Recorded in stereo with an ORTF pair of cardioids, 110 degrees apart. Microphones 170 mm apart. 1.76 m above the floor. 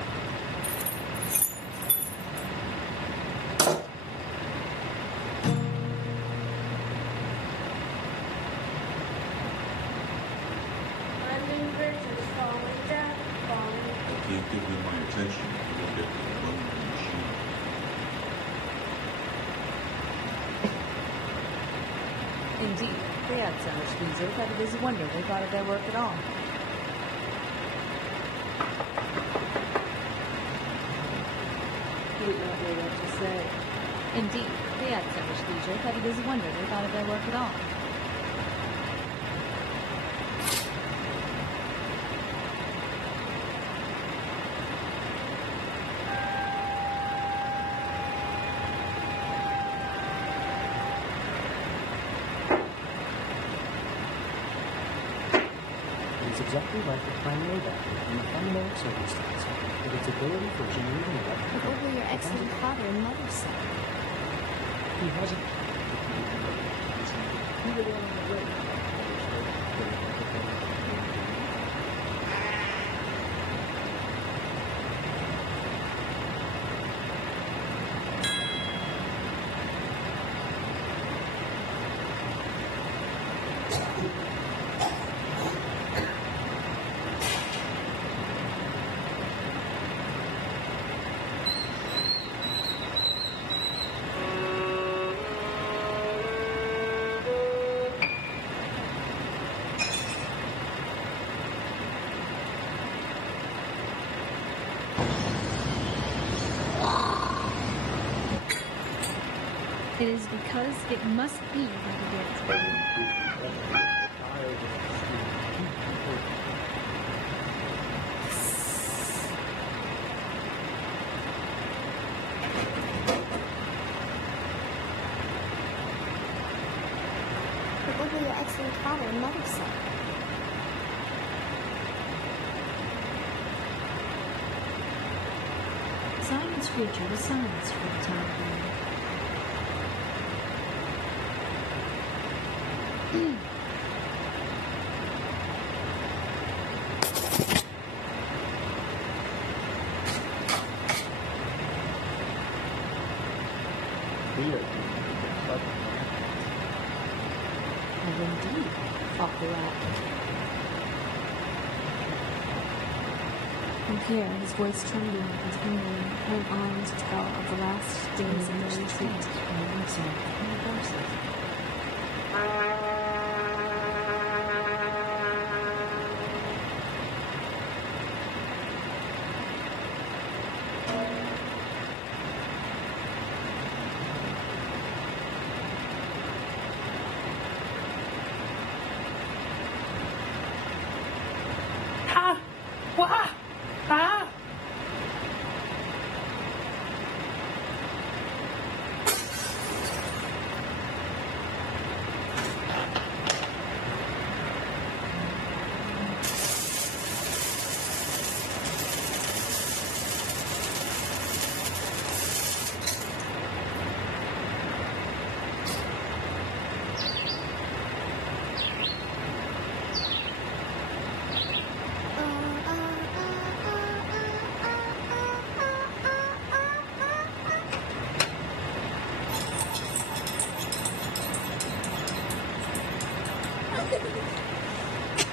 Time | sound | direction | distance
0.6 | keys jangling | 5° left | 3 m
3.6 | a door slam | 25° right | 1.8 m
5.4 | a guitar | 35° left | 0.9 m
11.2 | singing | 70° right | 6 m
14.1 | a man speaking | 50° right | 5 m
20.6 | a snare drum | 50° right | 3 m
22.6 | a woman speaking | 15° right | 1.5 m
28.6 | knocking | 10° right | 3.5 m
32.2 | a woman speaking | 10° right | 3.5 m
34.1 | a woman speaking | 5° right | 0.7 m
40.4 | tearing paper | 5° left | 3.5 m
46.1 | a flute | 25° right | 2.5 m
52.5 | hammering | 20° right | 3.5 m
56.2 | a man speaking | 25° left | 2.0 m
61.5 | a woman speaking | 70° left | 1.0 m
65.0 | a man speaking | 35° right | 1.8 m
67.6 | a man speaking | 45° left | 1.2 m
72.2 | a cat meowing | 60° right | 5 m
78.2 | a chime | straight ahead | 0.5 m
83.7 | throat clearing | 65° right | 6.5 m
87.2 | a gunshot | 50° left | 1.7 m
91.5 | a squeak | 55° right | 1.9 m
94.1 | a violin | 5° right | 3.5 m
98.0 | a piano | 40° left | 0.7 m
99.8 | dishes clattering | 60° right | 6.5 m
105.0 | laughter | 5° left | 0.5 m
108.5 | breaking glass | 65° right | 6 m
110.0 | a woman speaking | 60° right | 0.7 m
112.5 | a scream | 15° right | 1.5 m
114.2 | a man speaking | 55° left | 0.8 m
118.2 | a hiss | straight ahead | 1.5 m
122.4 | a rattle | 50° right | 4.5 m
127.9 | a woman speaking | 20° left | 1.3 m
136.2 | a woman speaking | 30° left | 3 m
143.1 | throat clearing | 35° left | 0.5 m
147.0 | writing | 50° left | 0.5 m
150.1 | chopping | 60° right | 2.5 m
154.3 | a man speaking | 25° left | 2.0 m
158.0 | a woman speaking | 30° right | 2 m
159.8 | a whoosh | 35° left | 1.1 m
163.9 | a woman speaking | 30° left | 0.7 m
168.3 | a woman speaking | 30° right | 1.2 m
172.3 | a trumpet | 20° left | 2.5 m
180.9 | a snare drum | 40° right | 4.5 m
190.0 | writing | 55° right | 0.9 m
192.1 | a scream | 10° left | 1.5 m
199.1 | breaking glass | 70° right | 5 m
202.7 | a squeak | 35° right | 3 m
206.2 | frying | 55° right | 4 m
212.8 | chewing | 70° right | 6.5 m
217.0 | a bird | 20° right | 0.7 m
222.2 | singing | 50° right | 0.9 m
227.7 | a microwave | 55° left | 1.0 m
229.3 | cutlery clinking | 65° right | 3 m
233.7 | a cough | 5° left | 1.1 m